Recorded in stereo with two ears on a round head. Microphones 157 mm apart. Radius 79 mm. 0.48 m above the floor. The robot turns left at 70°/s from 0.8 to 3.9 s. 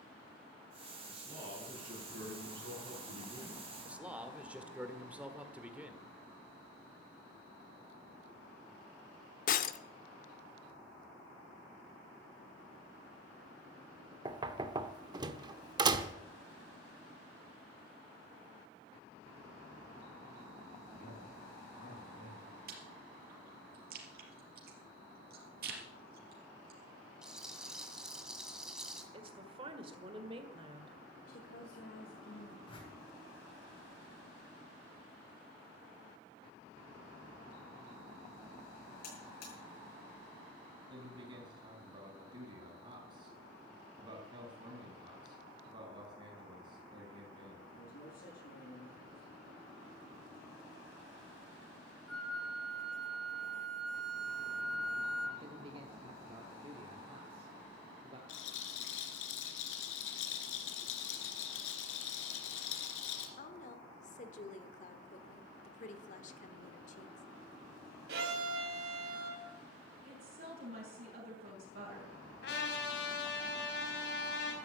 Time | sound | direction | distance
1.1 | a man speaking | straight ahead | 5.5 m
3.9 | a man speaking | 10° right (ahead or behind) | 1.4 m
9.5 | breaking glass | 50° left (ahead or behind) | 0.7 m
14.2 | knocking | 25° right (ahead or behind) | 0.8 m
20.9 | a man speaking | 55° left (ahead or behind) | 5.5 m
22.7 | chewing | 55° right (ahead or behind) | 3.5 m
27.2 | a rattle | 5° right (ahead or behind) | 1.9 m
29.1 | a woman speaking | 30° right (ahead or behind) | 1.7 m
31.3 | a woman speaking | 55° left (ahead or behind) | 1.8 m
32.7 | a whoosh | 30° left (ahead or behind) | 3 m
39.0 | a buzzer | 60° left (ahead or behind) | 8 m
40.9 | a man speaking | 35° right (ahead or behind) | 3.5 m
47.7 | a man speaking | 60° left (ahead or behind) | 9 m
52.1 | a flute | centre (ahead or behind) | 3 m
55.4 | a man speaking | 30° right (ahead or behind) | 1.4 m
58.3 | a rattle | 80° left | 2.5 m
63.4 | a woman speaking | 45° left (ahead or behind) | 1.3 m
68.1 | a violin | 65° right (ahead or behind) | 3 m
70.0 | a woman speaking | 50° right (ahead or behind) | 4 m
72.4 | a trumpet | 70° left (ahead or behind) | 3.5 m